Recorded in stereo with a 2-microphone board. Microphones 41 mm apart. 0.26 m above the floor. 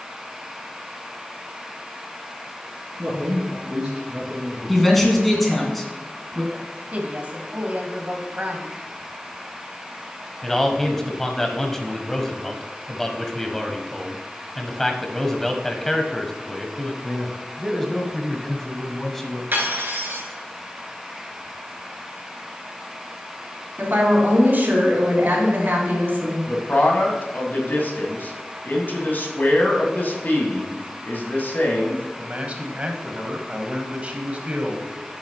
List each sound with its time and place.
3.0 s a man speaking: 15° right (ahead or behind), 2.5 m
4.7 s a man speaking: 5° left (ahead or behind), 2 m
6.5 s a woman speaking: 40° right (ahead or behind), 1.5 m
10.4 s a man speaking: 10° left (ahead or behind), 1.1 m
17.0 s a man speaking: 5° left (ahead or behind), 1.3 m
19.5 s cutlery clinking: 55° right (ahead or behind), 2.5 m
23.8 s a woman speaking: 55° right (ahead or behind), 2.5 m
26.5 s a man speaking: 50° left (ahead or behind), 1.9 m
32.2 s a man speaking: 35° right (ahead or behind), 1.4 m